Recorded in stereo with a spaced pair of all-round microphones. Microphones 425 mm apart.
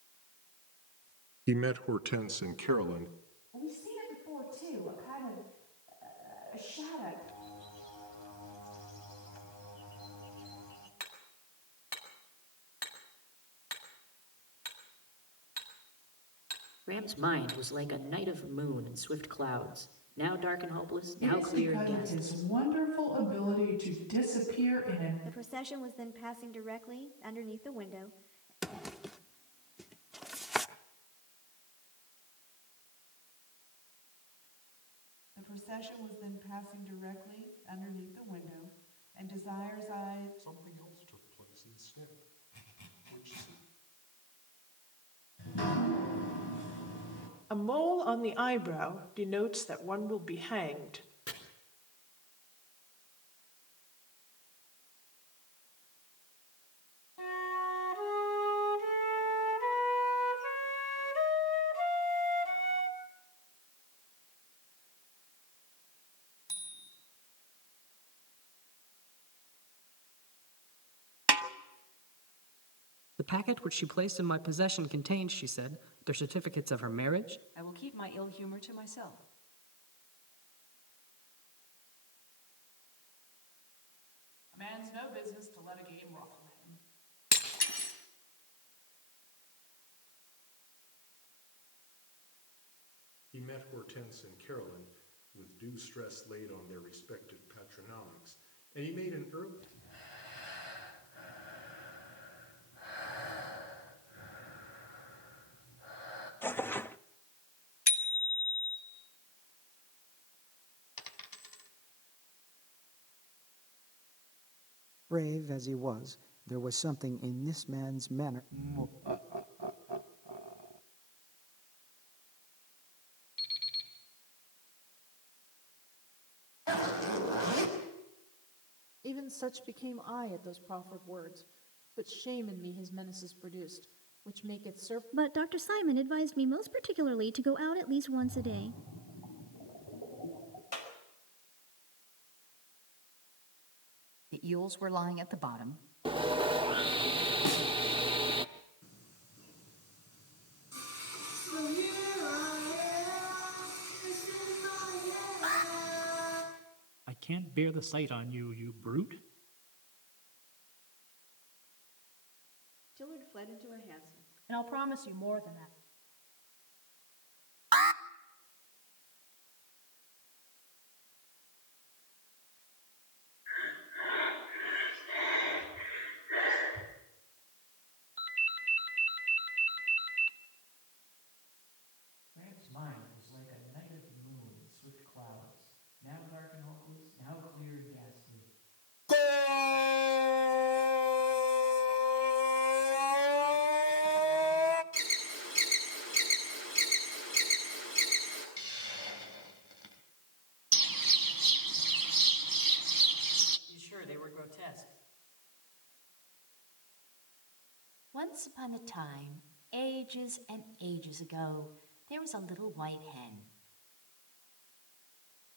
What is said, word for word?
He met Hortense and Carolyn. We've seen it before, too. A kind of uh, a shadow. Graham's mind was like a night of moon and swift clouds, now dark and hopeless, now clear and gaseous. It is because of his wonderful ability to disappear in an... The procession was then passing directly underneath the window. The procession was then passing directly underneath the window, and Desire's eyes... Something else took place instead. Which... A mole on the eyebrow denotes that one will be hanged. The packet which she placed in my possession contains, she said, the certificates of her marriage. I will keep my ill humor to myself. A man's no business to let a game ruffle him. He met Hortense and Carolyn with due stress laid on their respective patronymics, and he made an early... Brave as he was, there was something in this man's manner. Oh, uh, uh, uh, uh, uh. Even such became I at those proffered words, but shame in me his menaces produced, which make it serve. But Doctor Simon advised me most particularly to go out at least once a day. The eels were lying at the bottom. I can't bear the sight on you, you brute. Tillard fled into a hansom. And I'll promise you more than that. Once upon a time, ages and ages ago, there was a little white hen.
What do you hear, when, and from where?
1.5 s a man speaking: 25° right (ahead or behind), 0.7 m; by 3.1 s 55° right (ahead or behind), 1.7 m
3.5 s a woman speaking: 65° left (ahead or behind), 7 m
7.2 s a bird: 85° left, 3 m
11.0 s hammering: 75° left (ahead or behind), 5 m
16.9 s a man speaking: 35° right (ahead or behind), 2.5 m
21.2 s a woman speaking: 70° left (ahead or behind), 6.5 m
25.2 s a woman speaking: centre (ahead or behind), 2.5 m
28.6 s a drawer: centre (ahead or behind), 0.7 m
35.4 s a woman speaking: 60° left (ahead or behind), 7 m
40.4 s a man speaking: 60° left (ahead or behind), 5.5 m
42.5 s a zipper: 85° left, 6 m
45.4 s dripping: 70° left (ahead or behind), 7.5 m
47.5 s a woman speaking: centre (ahead or behind), 2.5 m
51.3 s chopping: 30° left (ahead or behind), 4.5 m
57.2 s a flute: 60° left (ahead or behind), 2 m
66.5 s a bicycle bell: 10° left (ahead or behind), 6.5 m
71.3 s a snare drum: 65° right (ahead or behind), 1.3 m
73.2 s a man speaking: 40° right (ahead or behind), 1.0 m
77.5 s a woman speaking: 65° left (ahead or behind), 2.5 m
84.5 s a woman speaking: 70° left (ahead or behind), 8 m
87.3 s breaking glass: 65° left (ahead or behind), 5 m
93.3 s a man speaking: 35° left (ahead or behind), 4 m
99.6 s breathing: 75° left (ahead or behind), 4 m
106.4 s tearing paper: 5° left (ahead or behind), 0.7 m
107.9 s a bicycle bell: 65° left (ahead or behind), 2.5 m
111.0 s a dropped coin: 55° left (ahead or behind), 2 m
115.1 s a man speaking: 10° right (ahead or behind), 0.6 m
118.5 s laughter: 80° right, 1.1 m
123.4 s an alarm clock: 75° left (ahead or behind), 4.5 m
126.7 s a zipper: 85° left, 6 m
129.0 s a woman speaking: 10° right (ahead or behind), 1.9 m
135.1 s a woman speaking: 30° right (ahead or behind), 0.6 m
138.2 s a splash: 80° left, 4 m
140.7 s a clap: 80° left, 5 m
144.3 s a woman speaking: 65° right (ahead or behind), 1.0 m
146.1 s sawing: 10° right (ahead or behind), 0.9 m
147.4 s a snare drum: 60° left (ahead or behind), 4 m
148.8 s singing: 35° left (ahead or behind), 8 m
155.4 s an alarm: 70° left (ahead or behind), 2.5 m
157.1 s a man speaking: 45° right (ahead or behind), 0.8 m
163.0 s a woman speaking: centre (ahead or behind), 3.5 m
164.5 s a woman speaking: 65° right (ahead or behind), 1.5 m
167.7 s an alarm: 55° right (ahead or behind), 1.0 m
173.5 s breathing: 55° left (ahead or behind), 5 m
178.2 s a ringtone: 60° right (ahead or behind), 1.3 m
182.3 s a man speaking: 70° left (ahead or behind), 7.5 m
189.1 s a shout: 70° left (ahead or behind), 1.0 m
194.9 s an alarm: 30° left (ahead or behind), 7 m
198.6 s a hiss: 65° left (ahead or behind), 3 m
200.7 s a bird: 50° right (ahead or behind), 0.9 m
203.7 s a man speaking: 55° left (ahead or behind), 5 m
208.1 s a woman speaking: 65° right (ahead or behind), 1.6 m